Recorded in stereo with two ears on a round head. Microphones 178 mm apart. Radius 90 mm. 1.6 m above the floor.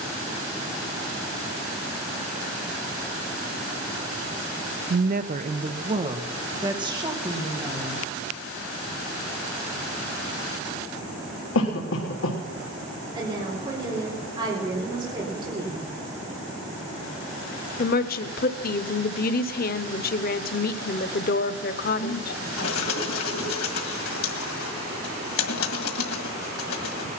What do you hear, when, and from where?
4.9 s a woman speaking: 50° right (ahead or behind), 0.6 m; by 8.1 s 20° right (ahead or behind), 2.5 m
11.6 s a cough: 75° left (ahead or behind), 1.6 m
13.1 s a woman speaking: 25° right (ahead or behind), 4.5 m
17.8 s a woman speaking: 45° left (ahead or behind), 0.7 m
22.0 s a bird: 70° left (ahead or behind), 1.8 m